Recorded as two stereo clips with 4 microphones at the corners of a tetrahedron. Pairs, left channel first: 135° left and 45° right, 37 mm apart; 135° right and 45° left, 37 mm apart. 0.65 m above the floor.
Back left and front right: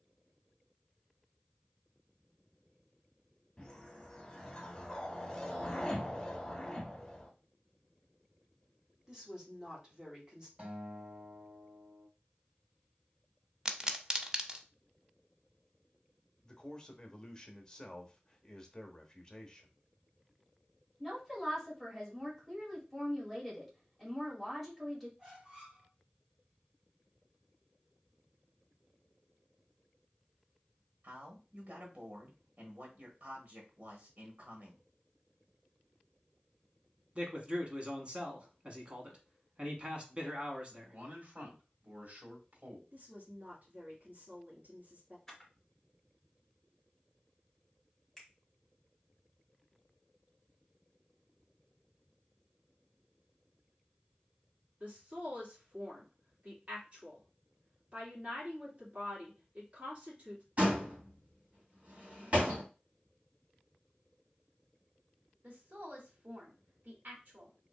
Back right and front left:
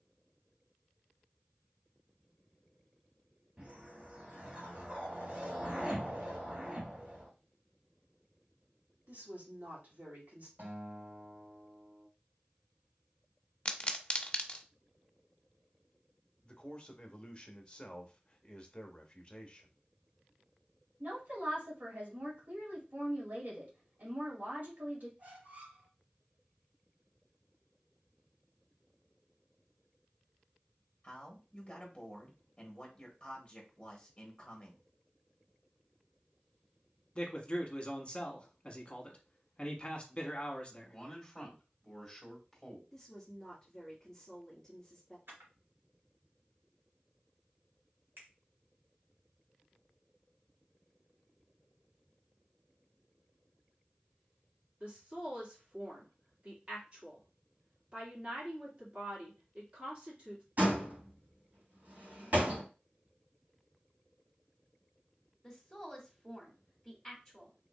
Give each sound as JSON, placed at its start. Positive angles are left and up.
{"t": 3.6, "sound": "a whoosh", "azimuth_deg": 70, "distance_m": 1.2}
{"t": 9.1, "sound": "a woman speaking", "azimuth_deg": 20, "distance_m": 1.5}
{"t": 10.6, "sound": "a guitar", "azimuth_deg": 15, "distance_m": 3.0}
{"t": 13.7, "sound": "a pop", "azimuth_deg": -100, "distance_m": 0.5}
{"t": 16.4, "sound": "a man speaking", "azimuth_deg": 180, "distance_m": 0.7}
{"t": 21.0, "sound": "a woman speaking", "azimuth_deg": 40, "distance_m": 1.8}
{"t": 25.2, "sound": "a squeak", "azimuth_deg": 10, "distance_m": 3.0}
{"t": 31.0, "sound": "a man speaking", "azimuth_deg": -60, "distance_m": 1.0}
{"t": 37.1, "sound": "a man speaking", "azimuth_deg": -85, "distance_m": 1.0}
{"t": 40.9, "sound": "a man speaking", "azimuth_deg": -45, "distance_m": 1.9}
{"t": 42.9, "sound": "a woman speaking", "azimuth_deg": -65, "distance_m": 1.6}
{"t": 45.3, "sound": "a camera shutter", "azimuth_deg": 55, "distance_m": 2.5}
{"t": 48.2, "sound": "a finger snap", "azimuth_deg": 50, "distance_m": 2.0}
{"t": 54.8, "sound": "a woman speaking", "azimuth_deg": -5, "distance_m": 1.9}
{"t": 60.6, "sound": "a door slam", "azimuth_deg": 5, "distance_m": 2.5}
{"t": 65.4, "sound": "a woman speaking", "azimuth_deg": -45, "distance_m": 1.5}